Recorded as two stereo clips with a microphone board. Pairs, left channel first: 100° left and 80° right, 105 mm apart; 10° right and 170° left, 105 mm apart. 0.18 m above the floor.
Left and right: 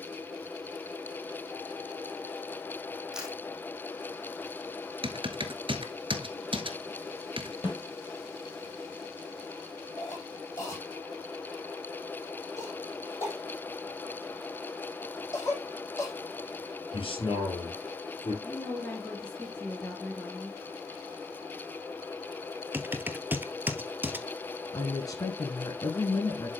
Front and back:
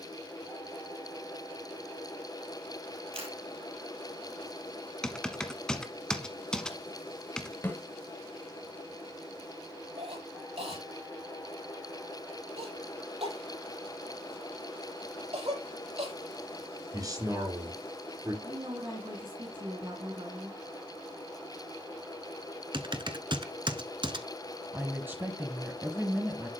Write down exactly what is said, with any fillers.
You snarl. I know what I'm going to speak to you about, my darling. I'm expecting her every minute, my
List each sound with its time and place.
3.1 s a camera shutter: 165° right, 2.5 m
5.0 s typing on a keyboard: 90° right, 1.1 m
7.6 s a snare drum: 60° left, 3 m
10.0 s a cough: 160° left, 6.5 m
16.9 s a man speaking: 120° left, 3 m
18.4 s a woman speaking: straight behind, 2 m
22.7 s typing on a keyboard: 150° right, 0.8 m
24.7 s a woman speaking: 110° left, 1.2 m